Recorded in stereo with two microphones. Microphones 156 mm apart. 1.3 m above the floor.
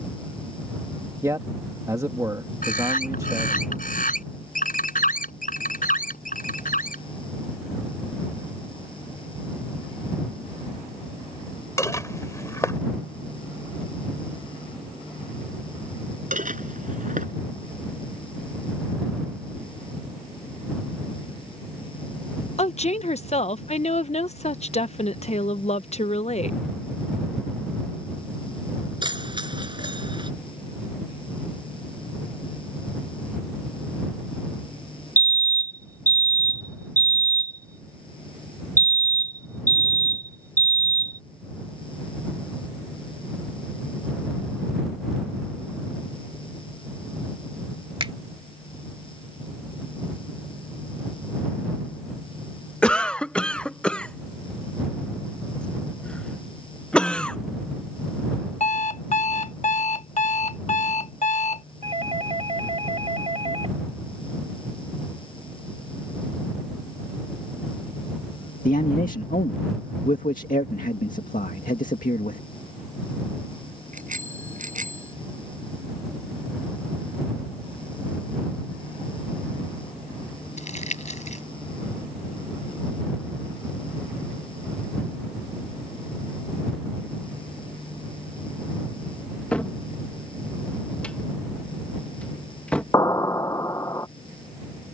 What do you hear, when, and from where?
1.2 s a man speaking: 20° right (ahead or behind)
2.6 s a bird: 65° left (ahead or behind)
11.8 s dishes clattering: 20° left (ahead or behind)
16.3 s dishes clattering: 55° right (ahead or behind)
22.6 s a woman speaking: 45° left (ahead or behind)
29.0 s keys jangling: 30° right (ahead or behind)
35.2 s a fire alarm: 15° left (ahead or behind)
48.0 s a finger snap: 35° right (ahead or behind)
52.8 s a cough: 5° left (ahead or behind)
58.6 s an alarm clock: 45° left (ahead or behind)
61.8 s a doorbell: 40° right (ahead or behind)
68.7 s a man speaking: 60° left (ahead or behind)
73.9 s a bicycle bell: 60° right (ahead or behind)
80.6 s crumpling: 50° left (ahead or behind)
89.5 s a cupboard door: 10° left (ahead or behind)
92.9 s an explosion: 20° left (ahead or behind)